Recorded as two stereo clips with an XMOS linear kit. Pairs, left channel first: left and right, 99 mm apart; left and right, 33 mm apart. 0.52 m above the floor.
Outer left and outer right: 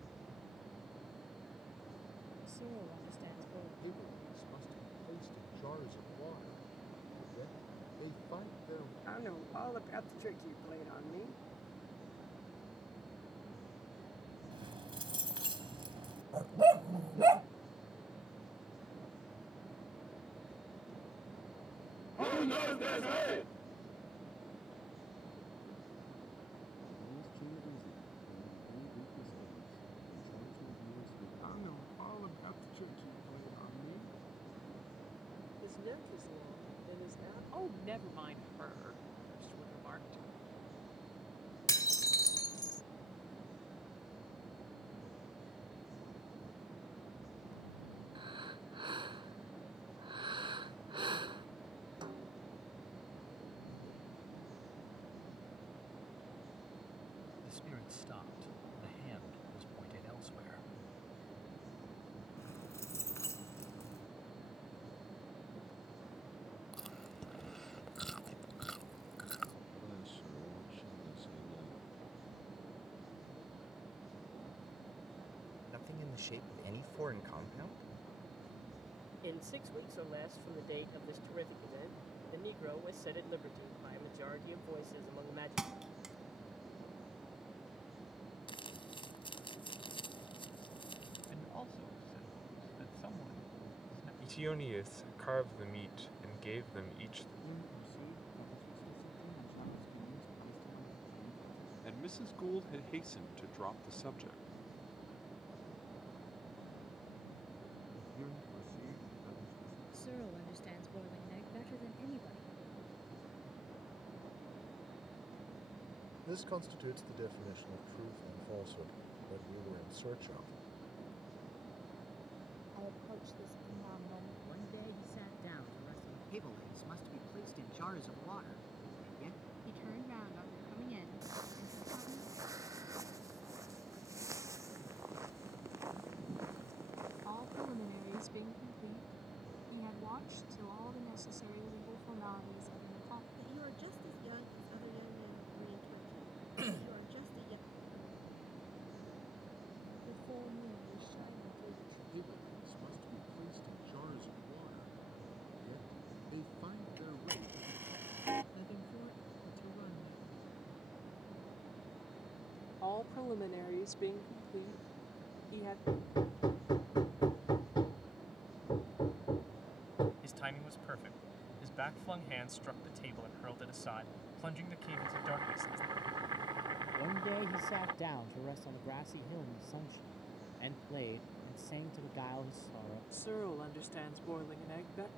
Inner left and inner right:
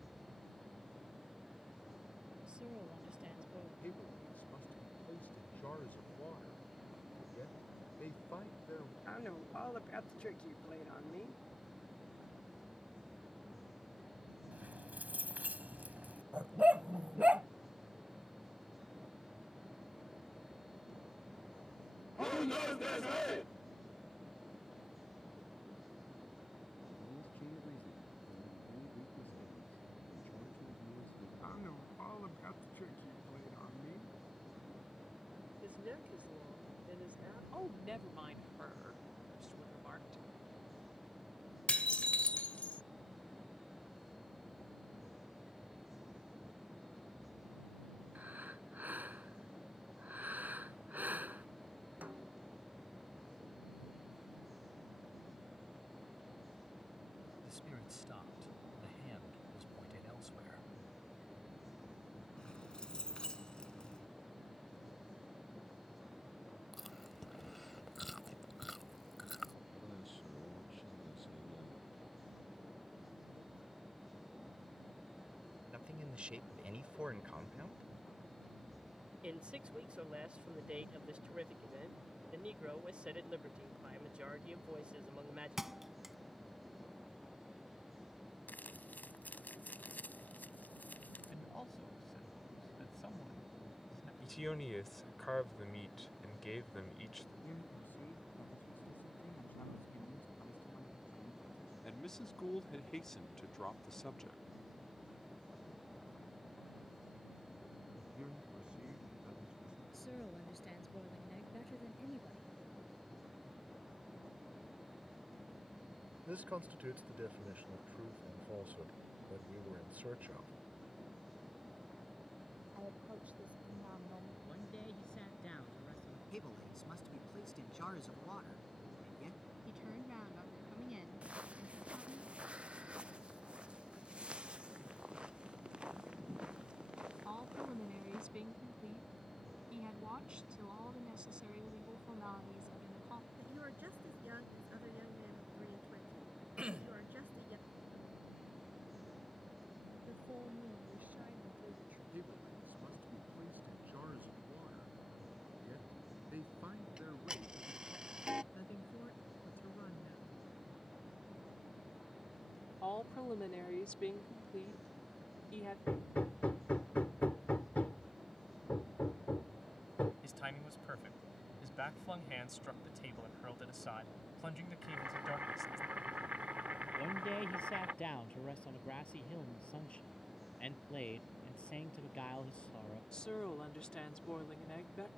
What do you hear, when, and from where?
2.5 s a woman speaking: 30° right (ahead or behind)
3.8 s a man speaking: 60° left (ahead or behind)
9.1 s a man speaking: 30° left (ahead or behind)
14.5 s keys jangling: 60° right (ahead or behind)
16.3 s a dog barking: 40° right (ahead or behind)
22.2 s a shout: 15° left (ahead or behind)
27.0 s a man speaking: 55° left (ahead or behind)
31.4 s a man speaking: 75° left (ahead or behind)
35.6 s a woman speaking: 50° right (ahead or behind)
37.5 s a woman speaking: 15° right (ahead or behind)
41.7 s dishes clattering: 40° left (ahead or behind)
48.1 s breathing: 60° right (ahead or behind)
52.0 s a snare drum: 50° right (ahead or behind)
57.4 s a man speaking: 10° right (ahead or behind)
62.4 s keys jangling: 30° left (ahead or behind)
66.7 s chewing: 5° left (ahead or behind)
69.7 s a man speaking: centre (ahead or behind)
75.7 s a man speaking: 35° right (ahead or behind)
79.2 s a man speaking: 40° right (ahead or behind)
85.6 s a thud: 5° right (ahead or behind)
88.5 s crumpling: 60° left (ahead or behind)
91.3 s a man speaking: 10° left (ahead or behind)
94.2 s a man speaking: 5° left (ahead or behind)
97.4 s a man speaking: 80° left
101.8 s a man speaking: 10° left (ahead or behind)
108.2 s a man speaking: 25° right (ahead or behind)
109.9 s a woman speaking: 5° left (ahead or behind)
116.3 s a man speaking: 55° right (ahead or behind)
122.8 s a woman speaking: 40° right (ahead or behind)
124.4 s a man speaking: 30° left (ahead or behind)
126.3 s a man speaking: 15° left (ahead or behind)
129.7 s a woman speaking: 15° right (ahead or behind)
131.2 s footsteps: 35° right (ahead or behind); by 138.2 s 25° right (ahead or behind)
137.2 s a woman speaking: 35° right (ahead or behind)
143.4 s a woman speaking: 75° right (ahead or behind)
146.6 s throat clearing: 35° right (ahead or behind)
150.1 s a woman speaking: 50° right (ahead or behind)
152.1 s a man speaking: 60° right (ahead or behind)
157.0 s ticking: 20° right (ahead or behind)
158.5 s a woman speaking: 70° left (ahead or behind)
162.8 s a woman speaking: 35° left (ahead or behind)
165.9 s hammering: 50° left (ahead or behind)
170.2 s a man speaking: 5° left (ahead or behind)
174.8 s boiling: 50° right (ahead or behind)
176.9 s a man speaking: 35° left (ahead or behind)
183.1 s a woman speaking: 25° left (ahead or behind)